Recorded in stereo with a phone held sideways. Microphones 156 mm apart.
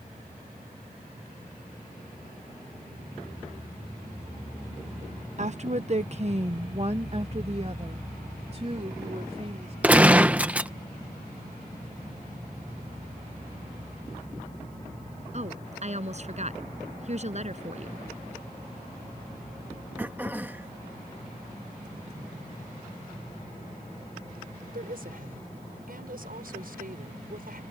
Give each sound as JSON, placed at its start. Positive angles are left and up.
{"t": 5.4, "sound": "a woman speaking", "side_deg": -50}
{"t": 9.8, "sound": "a gunshot", "side_deg": -10}
{"t": 15.3, "sound": "a woman speaking", "side_deg": -45}
{"t": 20.0, "sound": "throat clearing", "side_deg": -10}
{"t": 24.7, "sound": "a woman speaking", "side_deg": -70}